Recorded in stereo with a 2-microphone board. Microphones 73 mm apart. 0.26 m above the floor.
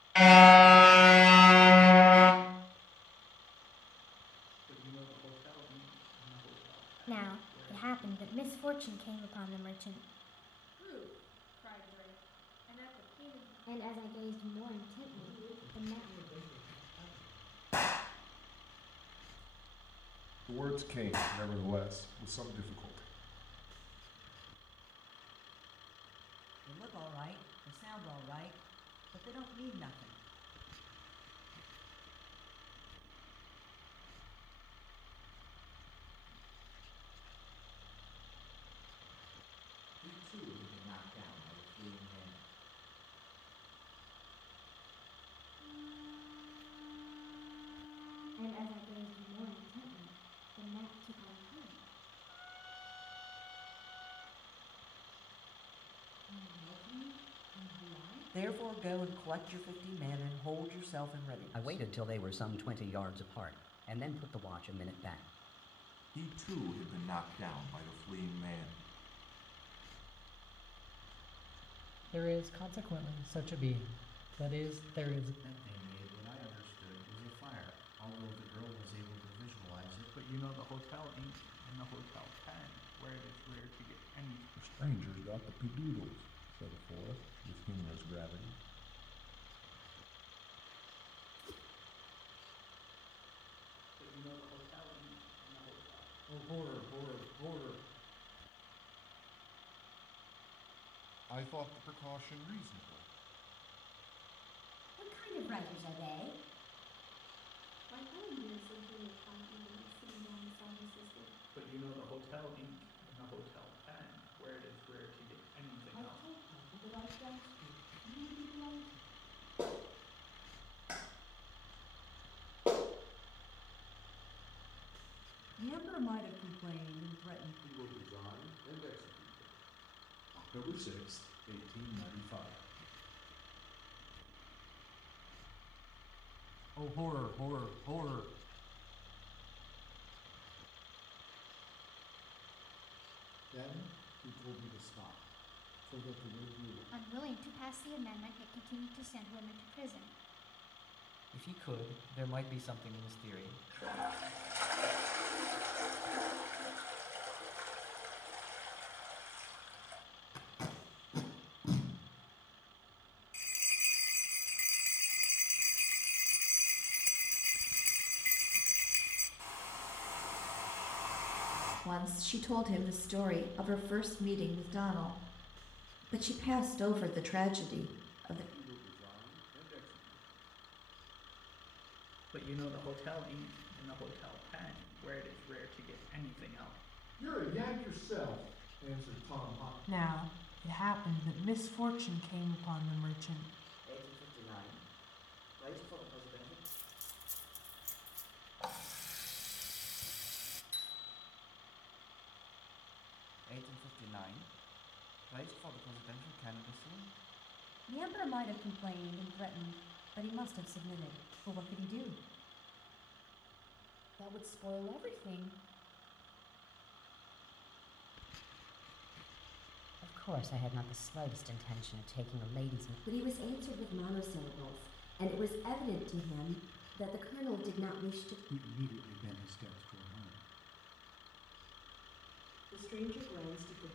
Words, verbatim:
Now, it happened that misfortune came upon the merchant. Prove, cried Drake, and at the king. And as I gazed more intently, the man. The words came, nevertheless, with some difficulty. They look all right, they sound all right, but they don't mean nothing. We too have been knocked down by the fleeing hand. And as I gazed more intently, the gnat took on color. Therefore go and collect your fifty men and hold yourself in readiness. I waited till they were some twenty yards apart, and then put the watch a minute back. He too had been knocked down by the fleeing man. There is consequently such a being. That is, there is... That they made what I understood was a fire, although the girl was able to visualize it. But you know the hotel ink and the hotel pen, where it is rare to get any... The strangers got the pedoodles, said the fourth, with humorous gravity. But you know the hotel ink and the hotel... Oh, horror, horror, horror. I thought the precaution reasonable. What kind of writers are they? Why can't you simply find even sitting down beside his sister? But you know the hotel ink and the hotel pen, where it is rare to get anything I else. I told you, with the right down street, you would be delighted. The Emperor might have complained and threatened. He will design and execute. October sixth, eighteen ninety-five. Oh, horror, horror, horror. Then he told me to stop, so that the review. Unwilling to pass the amendment, it continued to send women to prison. If he could, there might be something in his theory. Once she told him the story of her first meeting with Donald, but she passed over the tragedy of the... But you know the hotel ink and the hotel pen, where it is rare to get anything else. You're a yak yourself, answered Tom Hop. Now, it happened that misfortune came upon the merchant. eighteen fifty-nine. Later for the president. eighteen fifty-nine, placed for the presidential candidacy. The Emperor might have complained and threatened, but he must have submitted. For what could he do? That would spoil everything. Of course, I had not the slightest intention of taking a lady's... But he was answered with monosyllables, and it was evident to him that the colonel did not wish to... He immediately bent his steps toward home. The stranger glanced at the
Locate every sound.
0.1 s a car horn: 5° right (ahead or behind), 2.5 m; by 2.3 s 20° left (ahead or behind), 2.5 m
4.7 s a man speaking: 70° left (ahead or behind), 5 m
7.1 s a woman speaking: 25° left (ahead or behind), 1.1 m
10.8 s a woman speaking: 70° left (ahead or behind), 4 m
13.7 s a woman speaking: 75° left (ahead or behind), 4 m
15.1 s a man speaking: 55° left (ahead or behind), 7.5 m
17.7 s a gunshot: 35° left (ahead or behind), 0.7 m
20.5 s a man speaking: 35° right (ahead or behind), 1.9 m
26.7 s a man speaking: 10° right (ahead or behind), 1.7 m
40.0 s a man speaking: 20° left (ahead or behind), 9.5 m
45.6 s a flute: 50° right (ahead or behind), 4.5 m
48.4 s a woman speaking: 60° right (ahead or behind), 2 m
52.3 s a trumpet: 5° left (ahead or behind), 3.5 m
56.3 s a woman speaking: 25° left (ahead or behind), 3 m
58.3 s a woman speaking: 25° right (ahead or behind), 1.6 m
61.5 s a man speaking: 15° left (ahead or behind), 0.9 m
66.2 s a man speaking: 35° left (ahead or behind), 1.8 m
72.1 s a man speaking: 15° right (ahead or behind), 1.2 m
75.4 s a man speaking: 30° right (ahead or behind), 4 m
80.2 s a man speaking: 50° left (ahead or behind), 1.7 m
84.6 s a man speaking: 30° right (ahead or behind), 1.3 m
91.4 s a whoosh: 65° right (ahead or behind), 1.4 m
94.0 s a man speaking: 45° left (ahead or behind), 6 m
96.3 s a man speaking: 70° left (ahead or behind), 3.5 m
101.3 s a man speaking: 30° left (ahead or behind), 1.1 m
105.0 s a woman speaking: 25° left (ahead or behind), 3 m
107.9 s a woman speaking: 30° left (ahead or behind), 7.5 m
111.5 s a man speaking: centre (ahead or behind), 7.5 m
115.9 s a woman speaking: 20° left (ahead or behind), 6 m
119.6 s a clap: 20° right (ahead or behind), 6.5 m
125.6 s a woman speaking: 35° left (ahead or behind), 3 m
127.6 s a man speaking: 80° left, 7.5 m
130.3 s a man speaking: 70° left (ahead or behind), 5 m
136.8 s a man speaking: 45° left (ahead or behind), 1.6 m
143.5 s a man speaking: 55° left (ahead or behind), 4.5 m
146.9 s a woman speaking: 10° left (ahead or behind), 1.3 m
151.3 s a man speaking: 5° left (ahead or behind), 1.6 m
153.7 s a toilet flushing: 35° right (ahead or behind), 0.8 m
160.3 s tape being pulled: 60° left (ahead or behind), 2 m
163.3 s a bell: 35° left (ahead or behind), 0.9 m
169.4 s a hair dryer: 40° right (ahead or behind), 7.5 m
171.8 s a woman speaking: 15° right (ahead or behind), 4 m
178.5 s a man speaking: 35° right (ahead or behind), 4 m
182.3 s a man speaking: centre (ahead or behind), 3.5 m
187.2 s a man speaking: 30° left (ahead or behind), 8.5 m
189.9 s a woman speaking: 50° left (ahead or behind), 1.7 m
193.8 s a man speaking: 50° left (ahead or behind), 9.5 m
196.7 s keys jangling: 50° right (ahead or behind), 1.6 m
198.6 s a running tap: centre (ahead or behind), 0.9 m
200.7 s a bicycle bell: 35° right (ahead or behind), 6.5 m
203.5 s a man speaking: 30° left (ahead or behind), 1.5 m
207.9 s a woman speaking: 40° left (ahead or behind), 2.0 m
214.2 s a woman speaking: 25° right (ahead or behind), 1.4 m
220.0 s a woman speaking: 15° left (ahead or behind), 1.1 m
223.1 s a woman speaking: 65° left (ahead or behind), 3 m
228.5 s a man speaking: 10° right (ahead or behind), 2 m
232.7 s a woman speaking: 20° left (ahead or behind), 6.5 m